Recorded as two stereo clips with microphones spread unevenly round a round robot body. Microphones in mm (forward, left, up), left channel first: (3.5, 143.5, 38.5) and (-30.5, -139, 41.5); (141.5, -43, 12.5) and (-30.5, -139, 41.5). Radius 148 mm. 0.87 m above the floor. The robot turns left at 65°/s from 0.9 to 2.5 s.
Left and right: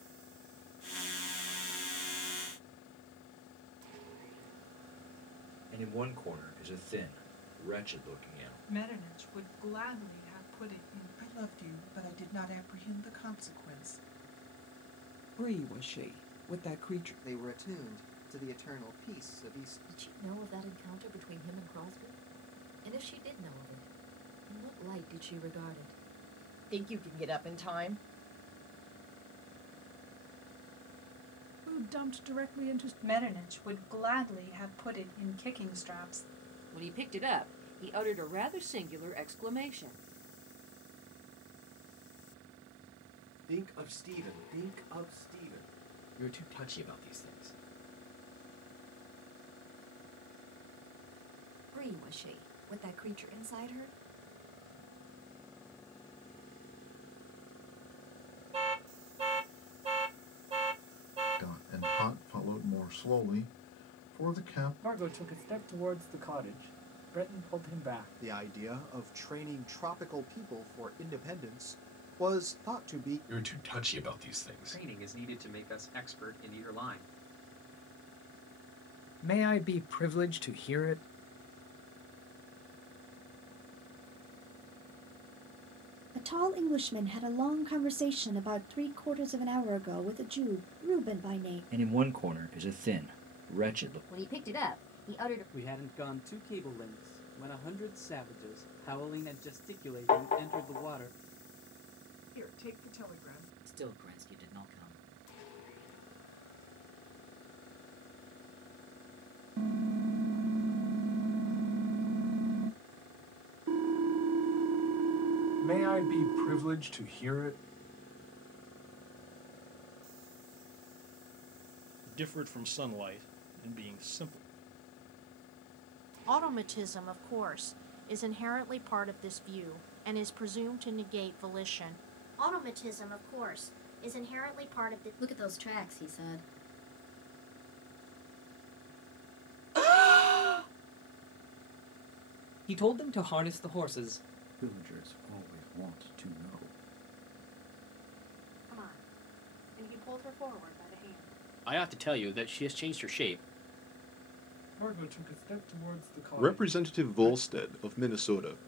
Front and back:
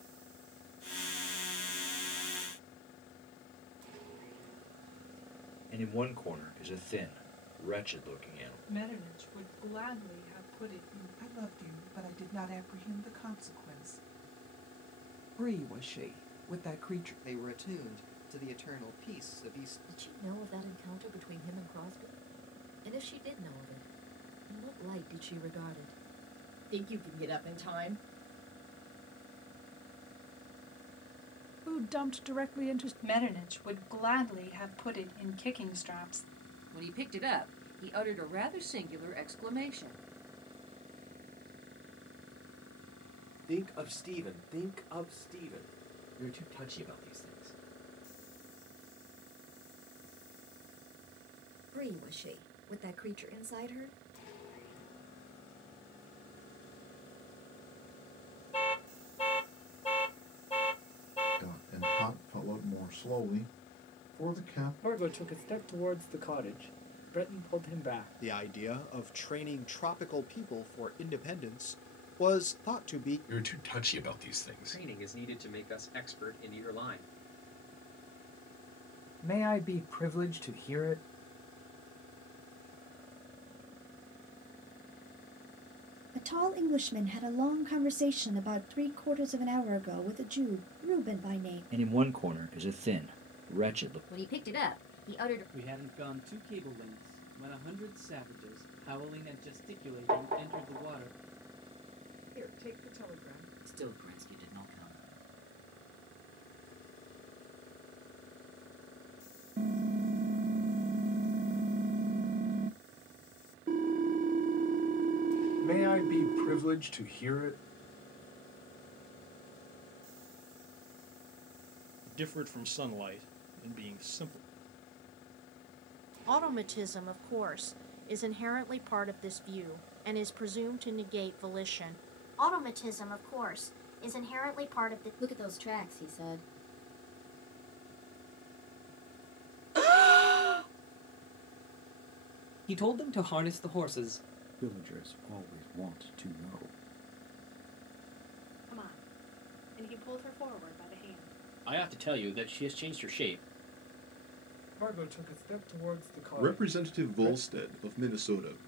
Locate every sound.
5.7 s a man speaking: 20° right, 1.8 m
8.7 s a woman speaking: 85° left, 1.4 m
11.2 s a woman speaking: 115° left, 1.3 m
15.4 s a woman speaking: 95° left, 0.6 m
17.2 s a man speaking: 5° left, 1.2 m
19.9 s a woman speaking: 135° right, 1.1 m
26.7 s a woman speaking: 175° left, 0.8 m
31.7 s a woman speaking: 60° right, 0.6 m
33.0 s a woman speaking: 15° right, 2.0 m
36.7 s a woman speaking: 150° right, 0.9 m
43.5 s a man speaking: 55° right, 1.1 m
46.2 s a man speaking: 120° left, 0.9 m
51.7 s a woman speaking: 120° right, 1.0 m
58.5 s an alarm: 30° right, 2 m
61.4 s a man speaking: 85° left, 1.3 m
64.8 s a man speaking: 15° right, 1.5 m
68.2 s a man speaking: 20° right, 0.7 m
73.3 s a man speaking: 10° right, 1.9 m
74.7 s a man speaking: 5° left, 1.6 m
79.2 s a man speaking: 85° left, 0.5 m
86.2 s a woman speaking: 145° right, 0.9 m
91.7 s a man speaking: 120° right, 0.6 m
94.1 s a woman speaking: 5° left, 0.9 m
95.5 s a man speaking: 160° left, 0.6 m
100.1 s tapping: 150° left, 0.6 m
102.3 s a woman speaking: 105° left, 1.6 m
103.7 s a man speaking: 140° right, 1.1 m
109.6 s typing on a keyboard: 125° right, 0.5 m
115.6 s a man speaking: 5° right, 2 m
122.1 s a man speaking: 135° right, 0.6 m
126.3 s a woman speaking: 125° right, 0.5 m
132.4 s a woman speaking: 40° right, 2 m
135.2 s a woman speaking: 70° left, 1.1 m
139.8 s a gasp: 135° right, 0.8 m
142.7 s a man speaking: 25° left, 1.0 m
144.6 s a man speaking: 80° right, 0.7 m
148.7 s a woman speaking: 20° right, 1.9 m
151.7 s a man speaking: 170° left, 0.8 m
154.8 s a man speaking: 25° left, 1.9 m
156.4 s a man speaking: 170° left, 0.5 m